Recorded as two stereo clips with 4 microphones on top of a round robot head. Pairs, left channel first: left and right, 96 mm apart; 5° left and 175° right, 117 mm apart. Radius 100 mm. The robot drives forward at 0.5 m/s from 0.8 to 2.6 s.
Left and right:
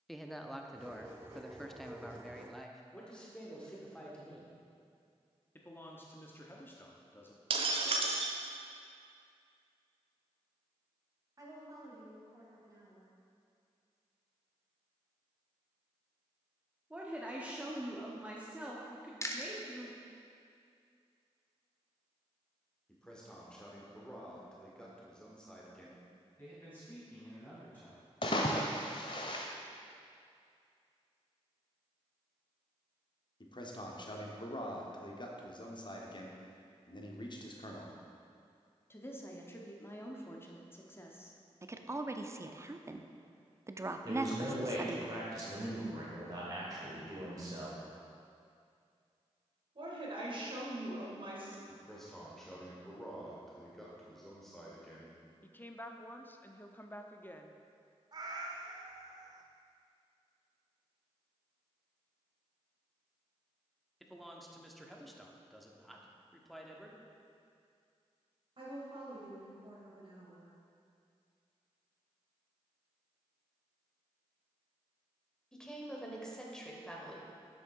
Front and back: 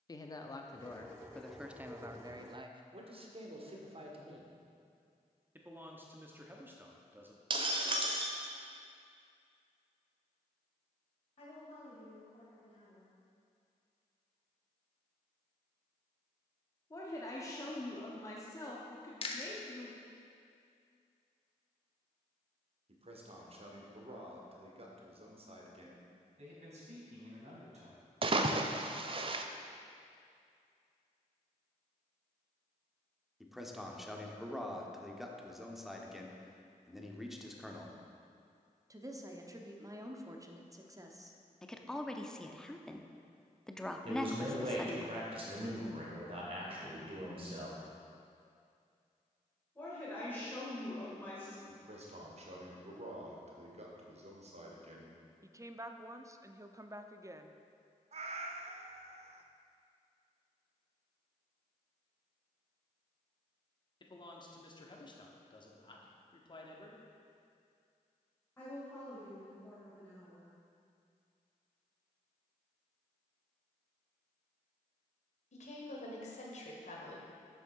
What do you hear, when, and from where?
0.1 s a man speaking: straight ahead, 0.7 m; by 2.8 s straight behind, 0.8 m
2.9 s a man speaking: 170° left, 1.7 m
5.5 s a man speaking: 135° left, 1.0 m
7.5 s breaking glass: 125° right, 0.7 m
11.4 s a woman speaking: 35° right, 3.5 m
16.9 s a woman speaking: 25° right, 1.3 m
19.2 s chewing: 35° left, 1.3 m
22.9 s a man speaking: 175° left, 1.9 m
26.4 s a man speaking: 165° left, 4 m
28.2 s a splash: 140° left, 0.6 m
33.4 s a man speaking: 95° left, 1.5 m
38.9 s a woman speaking: 145° left, 1.2 m
41.6 s a woman speaking: 75° right, 0.7 m
44.0 s a man speaking: 140° right, 2.5 m
49.8 s a woman speaking: 70° right, 3 m
51.7 s a man speaking: straight behind, 1.7 m
55.4 s a woman speaking: 145° left, 0.7 m
58.1 s a cat meowing: 140° right, 0.5 m
64.0 s a man speaking: straight ahead, 1.6 m
68.6 s a woman speaking: 65° right, 3 m
75.5 s a woman speaking: 10° left, 2 m